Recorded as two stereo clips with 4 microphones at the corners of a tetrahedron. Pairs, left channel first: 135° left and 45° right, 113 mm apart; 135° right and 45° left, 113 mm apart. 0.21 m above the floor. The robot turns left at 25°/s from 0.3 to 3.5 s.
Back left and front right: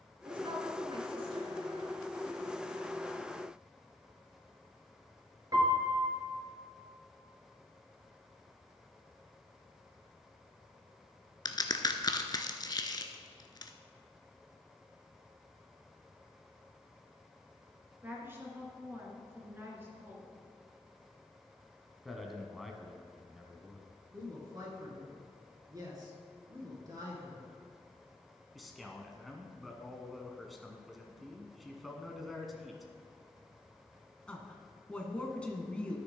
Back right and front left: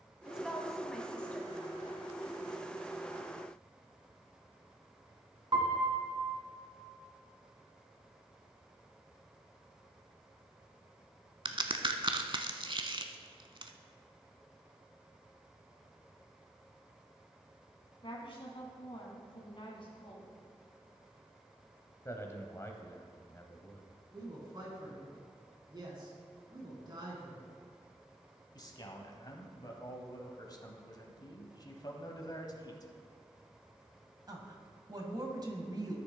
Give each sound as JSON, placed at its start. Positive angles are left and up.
{"t": 0.2, "sound": "a woman speaking", "azimuth_deg": -35, "distance_m": 2.5}
{"t": 5.5, "sound": "a piano", "azimuth_deg": 5, "distance_m": 1.5}
{"t": 11.4, "sound": "a crack", "azimuth_deg": 85, "distance_m": 0.7}
{"t": 18.0, "sound": "a woman speaking", "azimuth_deg": -110, "distance_m": 2.5}
{"t": 22.1, "sound": "a man speaking", "azimuth_deg": -135, "distance_m": 1.0}
{"t": 24.1, "sound": "a man speaking", "azimuth_deg": 5, "distance_m": 3.0}
{"t": 28.6, "sound": "a man speaking", "azimuth_deg": -135, "distance_m": 1.2}
{"t": 34.3, "sound": "a woman speaking", "azimuth_deg": 60, "distance_m": 1.4}